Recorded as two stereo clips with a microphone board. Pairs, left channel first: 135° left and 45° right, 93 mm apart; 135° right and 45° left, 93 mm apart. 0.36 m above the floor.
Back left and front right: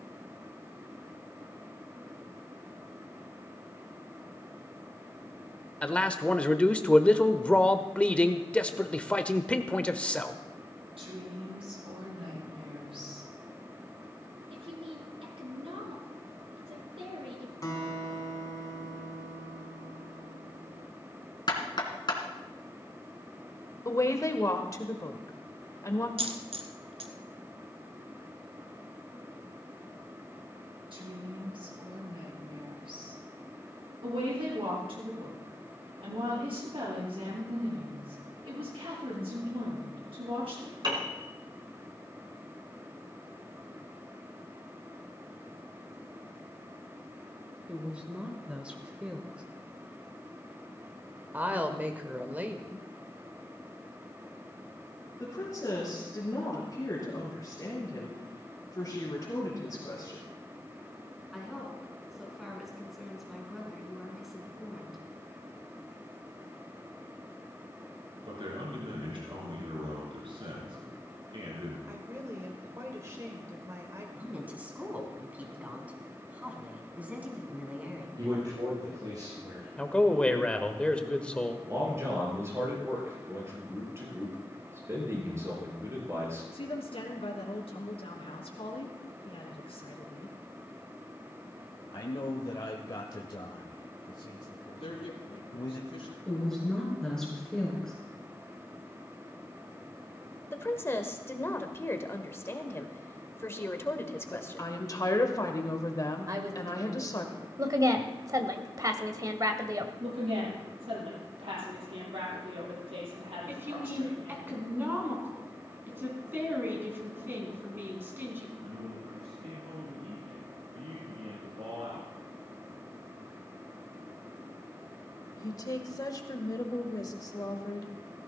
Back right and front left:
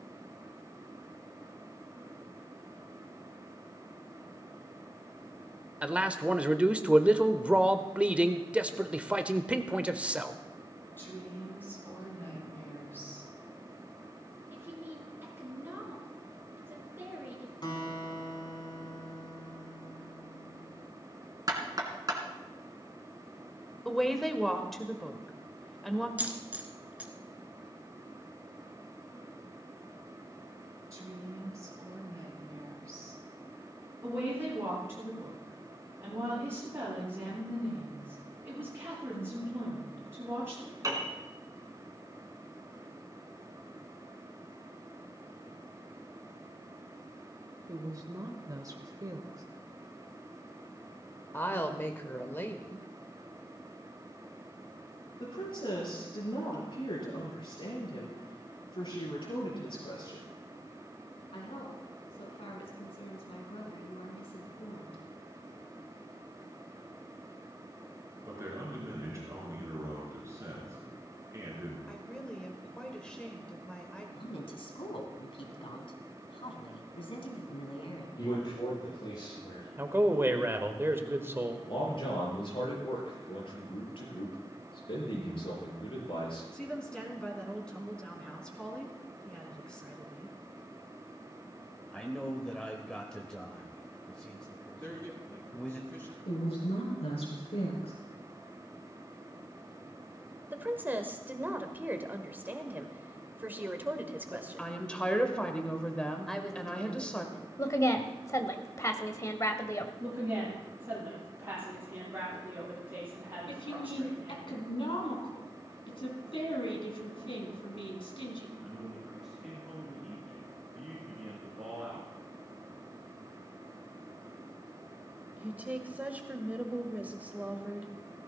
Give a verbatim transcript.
At last one is reduced to a little, raw, bleeding, desperately fighting pinpoint of cell. Dreams or nightmares? If you mean economical, it's a very... Away they walk to the book, and one... Dreams or nightmares? Away they walk to the book. And while Isabella examined the names, it was Catherine's employment to watch them. It was not thus fulfilled. I'll make her a lady. The princess did not appear to understand him, for she retorted his question. I hope, so far as concerns my brother, you are misinformed. But their undiminished homoerotic sense can do. I really am quite ashamed of my I went to school, repeated Aunt, haughtily, resenting the familiarity. He went toward the place where... Now go away, Rattle. There's a good soul. Long John was hard at work, going from group to group, spending himself in good advice. See them standing by that old tumble-down house, Polly? He added excitedly. I know that I've got to die. Very different. Was it It was not thus fulfilled. The princess did not appear to understand him, for she retorted his question. I am tired of fighting over them, I and I have decided... Look again, said Link, passing his hand rapidly over... Look again, said Link, passing his hand rapidly over the face and having... If you mean economical, it's a very different thing from being stingy. When Chris came home in the evening, you began to fall out. You take such formidable risks, Lawford.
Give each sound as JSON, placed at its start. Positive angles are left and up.
{"t": 5.8, "sound": "a man speaking", "azimuth_deg": 85, "distance_m": 0.8}
{"t": 11.0, "sound": "a woman speaking", "azimuth_deg": -65, "distance_m": 9.5}
{"t": 14.5, "sound": "a woman speaking", "azimuth_deg": -25, "distance_m": 4.0}
{"t": 17.6, "sound": "a guitar", "azimuth_deg": -170, "distance_m": 4.0}
{"t": 21.5, "sound": "knocking", "azimuth_deg": 95, "distance_m": 2.5}
{"t": 23.9, "sound": "a woman speaking", "azimuth_deg": 140, "distance_m": 1.5}
{"t": 26.2, "sound": "a dropped coin", "azimuth_deg": -30, "distance_m": 1.3}
{"t": 30.9, "sound": "a woman speaking", "azimuth_deg": -15, "distance_m": 6.5}
{"t": 34.0, "sound": "a woman speaking", "azimuth_deg": -20, "distance_m": 8.5}
{"t": 40.8, "sound": "a piano", "azimuth_deg": -5, "distance_m": 3.5}
{"t": 47.7, "sound": "a woman speaking", "azimuth_deg": 30, "distance_m": 1.1}
{"t": 51.3, "sound": "a woman speaking", "azimuth_deg": -95, "distance_m": 1.3}
{"t": 55.2, "sound": "a woman speaking", "azimuth_deg": -160, "distance_m": 4.0}
{"t": 61.3, "sound": "a woman speaking", "azimuth_deg": -135, "distance_m": 4.5}
{"t": 68.2, "sound": "a man speaking", "azimuth_deg": -15, "distance_m": 5.0}
{"t": 71.9, "sound": "a woman speaking", "azimuth_deg": -65, "distance_m": 1.6}
{"t": 74.2, "sound": "a woman speaking", "azimuth_deg": -120, "distance_m": 2.5}
{"t": 78.2, "sound": "a man speaking", "azimuth_deg": -95, "distance_m": 8.0}
{"t": 79.8, "sound": "a man speaking", "azimuth_deg": 70, "distance_m": 1.4}
{"t": 81.6, "sound": "a man speaking", "azimuth_deg": -105, "distance_m": 6.5}
{"t": 86.5, "sound": "a woman speaking", "azimuth_deg": 145, "distance_m": 3.0}
{"t": 91.9, "sound": "a man speaking", "azimuth_deg": 145, "distance_m": 1.1}
{"t": 94.8, "sound": "a man speaking", "azimuth_deg": 155, "distance_m": 3.5}
{"t": 96.2, "sound": "a woman speaking", "azimuth_deg": -140, "distance_m": 5.5}
{"t": 100.5, "sound": "a woman speaking", "azimuth_deg": 95, "distance_m": 1.3}
{"t": 104.3, "sound": "a woman speaking", "azimuth_deg": 150, "distance_m": 1.6}
{"t": 106.3, "sound": "a woman speaking", "azimuth_deg": -50, "distance_m": 1.2}
{"t": 107.6, "sound": "a woman speaking", "azimuth_deg": -85, "distance_m": 1.5}
{"t": 110.0, "sound": "a woman speaking", "azimuth_deg": -25, "distance_m": 9.5}
{"t": 113.5, "sound": "a woman speaking", "azimuth_deg": -110, "distance_m": 3.5}
{"t": 118.6, "sound": "a man speaking", "azimuth_deg": -40, "distance_m": 3.5}
{"t": 125.4, "sound": "a woman speaking", "azimuth_deg": 110, "distance_m": 1.6}